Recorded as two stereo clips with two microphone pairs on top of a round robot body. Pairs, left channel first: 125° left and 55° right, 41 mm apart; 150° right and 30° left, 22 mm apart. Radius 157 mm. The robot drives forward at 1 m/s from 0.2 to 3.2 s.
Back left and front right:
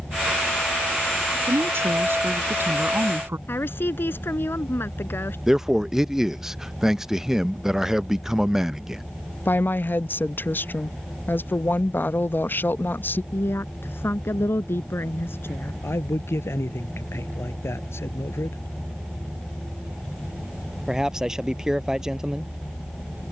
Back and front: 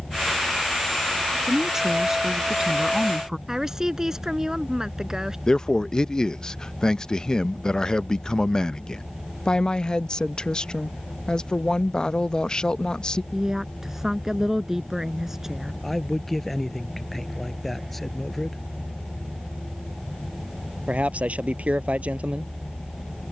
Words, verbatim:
The new tree stores the timber only for. I received these from you a month ago. Therefore it is, thanks to him, that I have become a man again. By my head, said Tristram, as for one battle thou shalt not see. He sunk a little deeper in his chair. I would give anything to paint like that, said Mildred. Perhaps I shall be purified, gentlemen.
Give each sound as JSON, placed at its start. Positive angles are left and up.
{"t": 1.5, "sound": "a woman speaking", "azimuth_deg": -40}
{"t": 3.5, "sound": "a woman speaking", "azimuth_deg": 100}
{"t": 5.5, "sound": "a man speaking", "azimuth_deg": -100}
{"t": 9.4, "sound": "a woman speaking", "azimuth_deg": 155}
{"t": 13.3, "sound": "a woman speaking", "azimuth_deg": 105}
{"t": 15.8, "sound": "a man speaking", "azimuth_deg": 130}
{"t": 20.9, "sound": "a man speaking", "azimuth_deg": 25}